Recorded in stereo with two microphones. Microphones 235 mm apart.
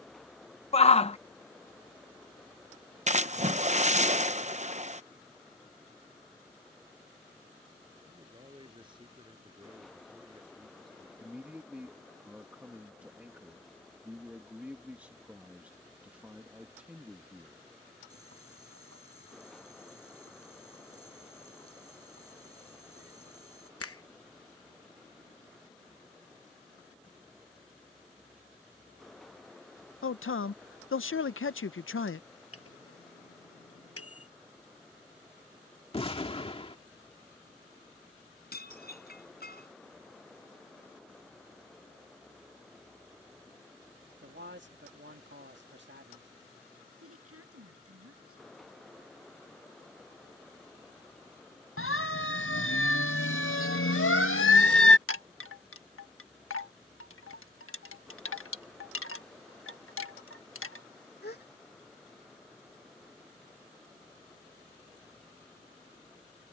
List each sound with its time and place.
0.7 s a shout: 25° left (ahead or behind)
3.1 s a splash: 30° right (ahead or behind)
8.1 s a man speaking: 20° right (ahead or behind)
11.2 s a man speaking: 5° right (ahead or behind)
18.1 s boiling: 75° right (ahead or behind)
23.8 s a finger snap: 70° left (ahead or behind)
30.0 s a man speaking: 60° left (ahead or behind)
32.5 s a microwave: 75° left (ahead or behind)
35.9 s an explosion: 25° left (ahead or behind)
38.5 s dishes clattering: 40° left (ahead or behind)
44.2 s a man speaking: 50° right (ahead or behind)
47.0 s a woman speaking: 75° right (ahead or behind)
51.8 s a siren: 65° left (ahead or behind); by 55.0 s 70° left (ahead or behind)
55.1 s a chime: 60° left (ahead or behind)
61.2 s a gasp: 45° left (ahead or behind)